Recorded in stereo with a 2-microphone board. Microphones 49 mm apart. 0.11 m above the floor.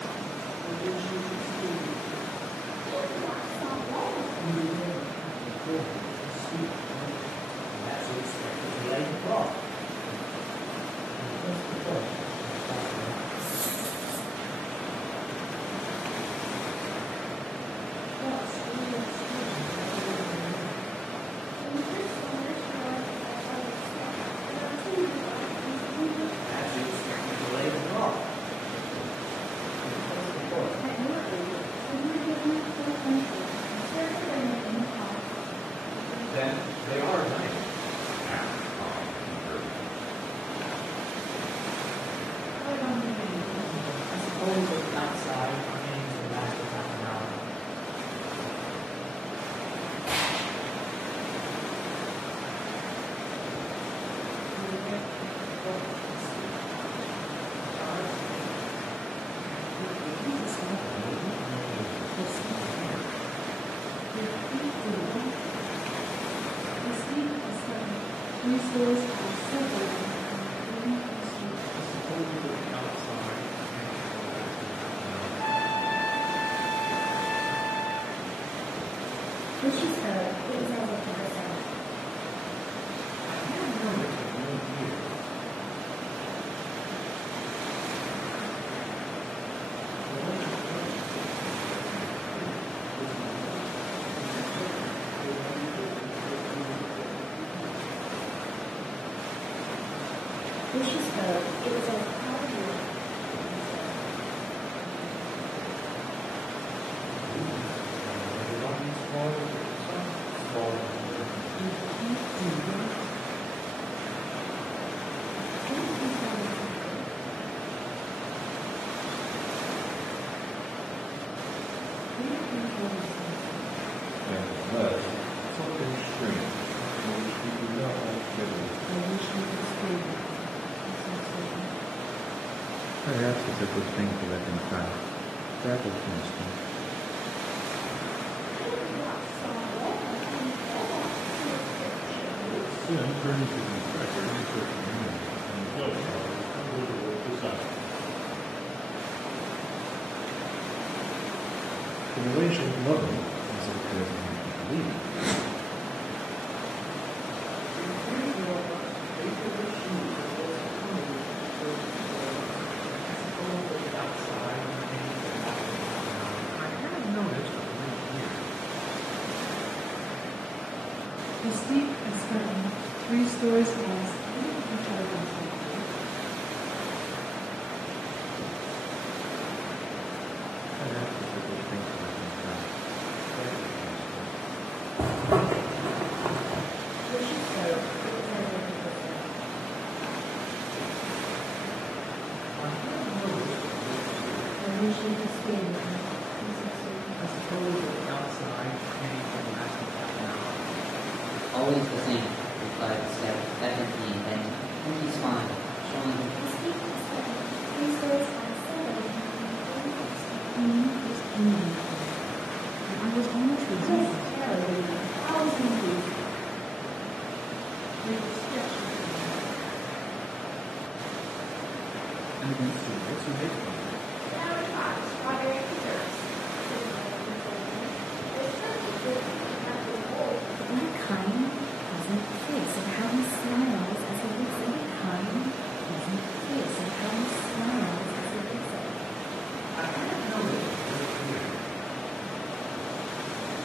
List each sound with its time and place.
0.6 s a woman speaking: 15° right (ahead or behind), 5.5 m
2.9 s a woman speaking: 10° right (ahead or behind), 5 m
4.4 s a man speaking: 45° left (ahead or behind), 1.9 m
7.7 s a man speaking: 65° left (ahead or behind), 3.5 m
13.4 s a dropped coin: 5° right (ahead or behind), 3.5 m
18.2 s a woman speaking: 65° left (ahead or behind), 7 m
21.6 s a woman speaking: 60° left (ahead or behind), 6 m
26.4 s a man speaking: 45° left (ahead or behind), 6.5 m
30.8 s a woman speaking: 70° left (ahead or behind), 5 m
33.7 s a woman speaking: 55° left (ahead or behind), 4 m
36.3 s a man speaking: 60° left (ahead or behind), 6 m
42.6 s a woman speaking: 20° right (ahead or behind), 4.5 m
44.1 s a man speaking: 5° left (ahead or behind), 3.5 m
50.1 s a gunshot: 5° right (ahead or behind), 4.5 m
54.5 s a man speaking: 75° left (ahead or behind), 5.5 m
60.0 s a woman speaking: 5° right (ahead or behind), 2 m
64.1 s a woman speaking: 55° left (ahead or behind), 5.5 m
66.8 s a woman speaking: 20° left (ahead or behind), 4.5 m
71.7 s a man speaking: 25° right (ahead or behind), 1.3 m
75.4 s a trumpet: 45° left (ahead or behind), 3.5 m
79.6 s a woman speaking: 40° left (ahead or behind), 1.9 m
83.3 s a man speaking: 15° left (ahead or behind), 2.5 m
90.1 s a man speaking: 20° left (ahead or behind), 3.5 m
95.2 s a man speaking: 50° left (ahead or behind), 2.5 m
100.7 s a woman speaking: 40° left (ahead or behind), 2 m
102.2 s a woman speaking: 45° left (ahead or behind), 4.5 m
107.0 s a man speaking: 50° left (ahead or behind), 6.5 m
111.6 s a woman speaking: 10° right (ahead or behind), 1.2 m
115.7 s a woman speaking: 35° left (ahead or behind), 1.5 m
122.1 s a woman speaking: 40° left (ahead or behind), 1.6 m
124.3 s a man speaking: 45° right (ahead or behind), 2.5 m
128.9 s a woman speaking: 30° right (ahead or behind), 1.9 m
133.1 s a man speaking: 15° right (ahead or behind), 1.1 m
138.5 s a woman speaking: 10° right (ahead or behind), 5.5 m
142.9 s a man speaking: 30° left (ahead or behind), 1.1 m
145.7 s a man speaking: 5° right (ahead or behind), 2.5 m
152.2 s a man speaking: 25° right (ahead or behind), 1.8 m
155.1 s a whoosh: 20° right (ahead or behind), 1.5 m
157.8 s a woman speaking: 40° right (ahead or behind), 4 m
163.1 s a man speaking: 15° right (ahead or behind), 5.5 m
166.6 s a man speaking: 20° left (ahead or behind), 1.3 m
171.4 s a woman speaking: 35° right (ahead or behind), 2 m
174.2 s a woman speaking: 40° right (ahead or behind), 5 m
180.8 s a man speaking: 15° left (ahead or behind), 1.4 m
185.0 s a zipper: 80° right, 2.5 m
187.1 s a woman speaking: 55° left (ahead or behind), 4.5 m
192.6 s a man speaking: 65° left (ahead or behind), 3 m
194.6 s a woman speaking: 10° left (ahead or behind), 3.5 m
197.2 s a man speaking: 20° left (ahead or behind), 1.4 m
201.3 s a man speaking: 15° left (ahead or behind), 4 m
206.4 s a woman speaking: 35° right (ahead or behind), 3.5 m
210.6 s a woman speaking: 20° right (ahead or behind), 1.1 m
213.8 s a woman speaking: 60° left (ahead or behind), 4.5 m
218.0 s a man speaking: 10° right (ahead or behind), 1.4 m
222.4 s a man speaking: 35° left (ahead or behind), 1.3 m
224.3 s a woman speaking: 75° left (ahead or behind), 4.5 m
230.6 s a woman speaking: 40° left (ahead or behind), 1.5 m
234.5 s a woman speaking: 30° right (ahead or behind), 2.5 m
239.7 s a man speaking: 25° right (ahead or behind), 6 m